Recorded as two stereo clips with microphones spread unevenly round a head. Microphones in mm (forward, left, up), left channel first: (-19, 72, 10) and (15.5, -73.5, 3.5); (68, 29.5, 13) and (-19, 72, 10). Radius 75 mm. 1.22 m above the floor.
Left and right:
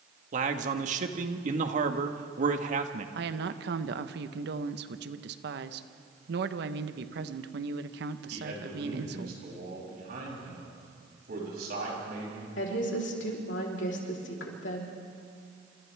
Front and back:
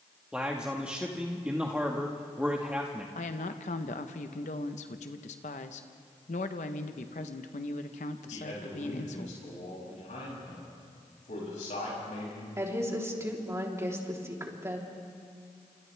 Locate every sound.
0.3 s a man speaking: 125° right, 1.5 m
3.1 s a woman speaking: 55° right, 1.0 m
8.3 s a man speaking: 45° right, 8 m
12.6 s a woman speaking: 90° left, 3.5 m